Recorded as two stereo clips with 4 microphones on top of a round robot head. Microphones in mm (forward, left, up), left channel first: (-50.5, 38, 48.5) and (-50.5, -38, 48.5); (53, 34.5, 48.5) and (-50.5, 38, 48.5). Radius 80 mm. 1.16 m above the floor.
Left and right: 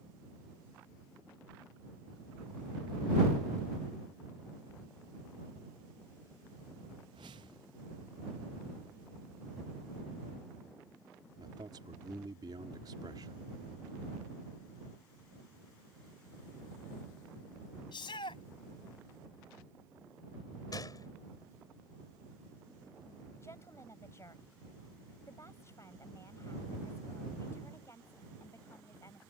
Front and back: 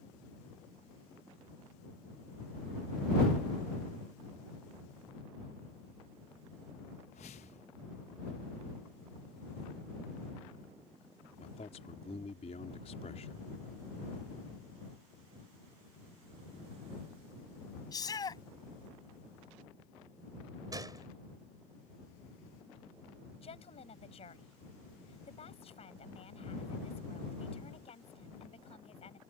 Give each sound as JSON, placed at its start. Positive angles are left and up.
{"t": 7.1, "sound": "a whoosh", "azimuth_deg": -40}
{"t": 11.4, "sound": "a man speaking", "azimuth_deg": -40}
{"t": 17.9, "sound": "a shout", "azimuth_deg": 50}
{"t": 20.7, "sound": "a gunshot", "azimuth_deg": 125}
{"t": 23.4, "sound": "a woman speaking", "azimuth_deg": 25}